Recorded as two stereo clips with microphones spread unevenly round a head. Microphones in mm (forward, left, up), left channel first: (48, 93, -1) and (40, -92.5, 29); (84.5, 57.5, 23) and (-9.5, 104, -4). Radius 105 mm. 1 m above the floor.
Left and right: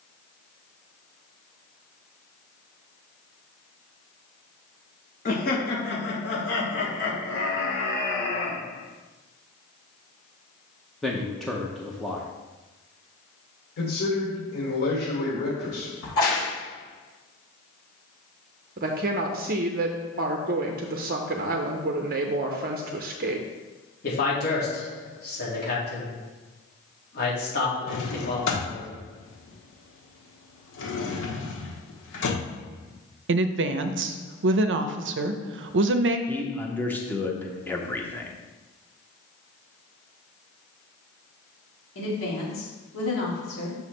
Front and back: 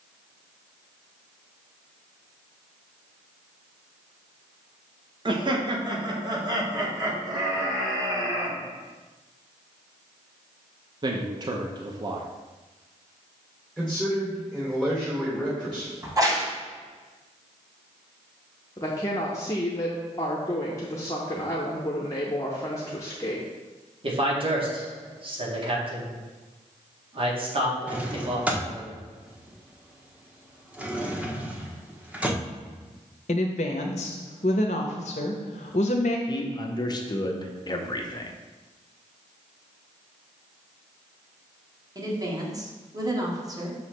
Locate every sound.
5.2 s laughter: 130° left, 1.3 m; by 8.6 s 100° left, 3.5 m
11.0 s a man speaking: 170° left, 0.6 m
13.8 s a man speaking: 70° left, 2.5 m
16.0 s a crack: 95° left, 3 m
18.8 s a woman speaking: 95° right, 0.6 m
24.0 s a man speaking: 130° left, 1.9 m
27.9 s a drawer: 75° left, 1.4 m
33.3 s a woman speaking: 70° right, 0.5 m
36.3 s a man speaking: 25° left, 0.9 m
42.0 s a woman speaking: 100° left, 1.8 m